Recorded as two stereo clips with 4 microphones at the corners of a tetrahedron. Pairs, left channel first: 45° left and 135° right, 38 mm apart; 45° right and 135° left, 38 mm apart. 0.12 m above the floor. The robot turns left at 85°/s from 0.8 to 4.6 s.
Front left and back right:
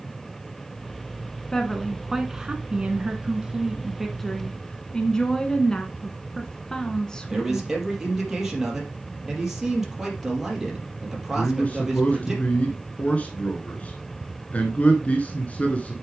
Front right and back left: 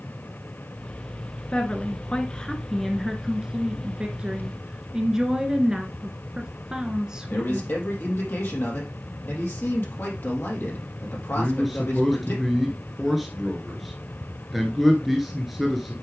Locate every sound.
1.5 s a woman speaking: 10° right, 1.1 m; by 7.7 s 85° left, 1.1 m
7.3 s a man speaking: 60° right, 4 m
11.3 s a man speaking: 55° left, 1.5 m